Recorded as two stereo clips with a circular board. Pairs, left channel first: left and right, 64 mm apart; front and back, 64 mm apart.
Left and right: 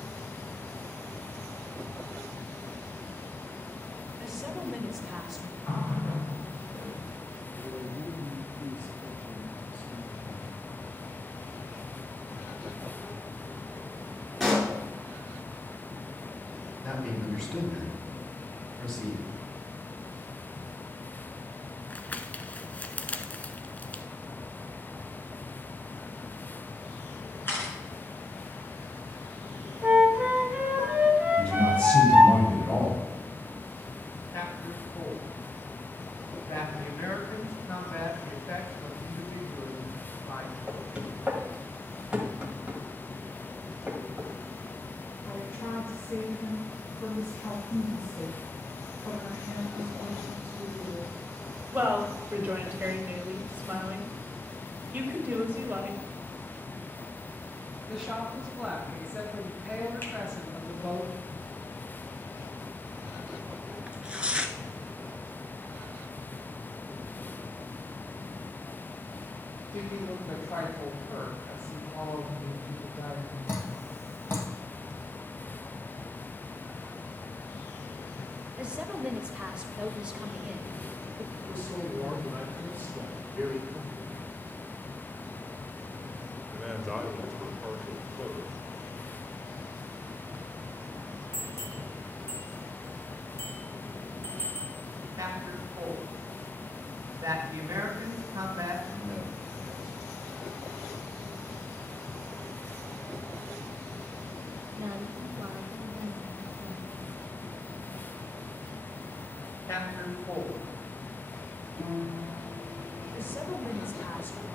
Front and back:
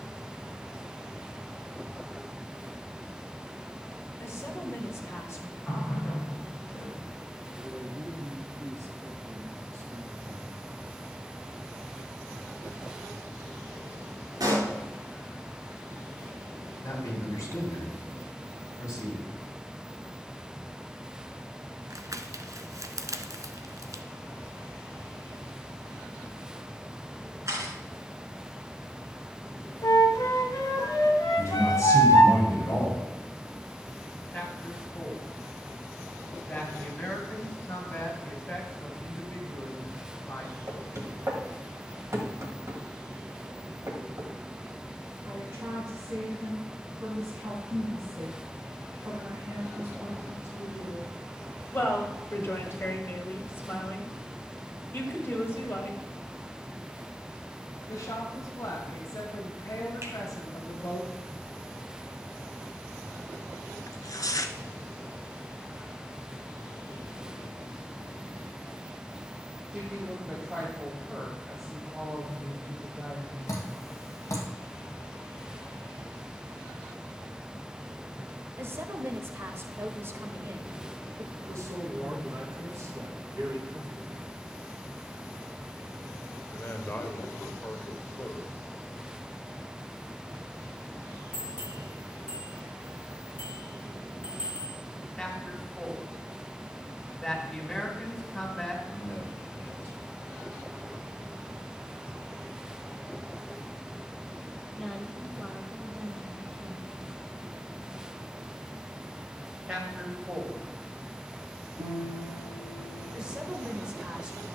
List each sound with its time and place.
4.2 s a woman speaking: straight ahead, 1.5 m
5.7 s a running tap: 60° left, 4 m
7.5 s a man speaking: 150° left, 3.5 m
14.4 s a pop: 175° left, 3 m
16.8 s a man speaking: 25° left, 2.5 m
21.9 s crumpling: 155° left, 0.6 m
27.5 s a camera shutter: 145° left, 3.5 m
29.8 s a flute: 15° right, 1.5 m
31.4 s a man speaking: 35° left, 3.5 m
34.3 s a man speaking: 65° left, 2.5 m
40.7 s knocking: 160° right, 1.8 m
45.2 s a woman speaking: 135° left, 2.5 m
51.7 s a woman speaking: 35° right, 1.8 m
57.9 s a woman speaking: 20° left, 1.5 m
60.0 s a finger snap: 140° left, 2 m
63.9 s tearing paper: 15° right, 0.8 m
69.7 s a woman speaking: 100° left, 1.9 m
73.5 s dripping: 40° left, 1.9 m
78.6 s a woman speaking: 155° right, 1.1 m
81.3 s a man speaking: 150° left, 3.5 m
86.5 s a man speaking: 5° left, 1.0 m
91.3 s a bell: 60° left, 4 m
95.2 s a man speaking: 80° right, 2 m
98.9 s a man speaking: 10° left, 1.6 m
104.8 s a woman speaking: 95° right, 1.6 m
109.7 s a man speaking: 110° left, 2.5 m
111.8 s a piano: 170° left, 4.5 m
113.1 s a woman speaking: 115° left, 1.3 m